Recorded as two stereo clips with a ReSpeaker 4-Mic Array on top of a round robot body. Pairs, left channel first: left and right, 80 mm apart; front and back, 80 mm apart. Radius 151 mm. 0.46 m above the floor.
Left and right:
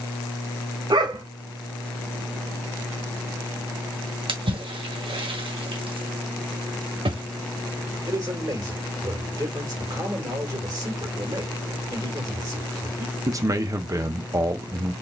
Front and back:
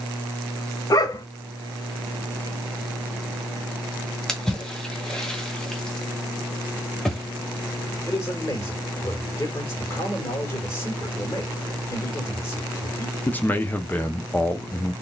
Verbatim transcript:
It is amazing what a difference the common knowledge of a secret will make when we get to the secret. This may have been all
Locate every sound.
0.9 s a dog barking: 50° right, 1.0 m
4.3 s a splash: 85° right, 1.4 m
8.1 s a man speaking: 50° right, 3 m
13.3 s a man speaking: 60° right, 0.9 m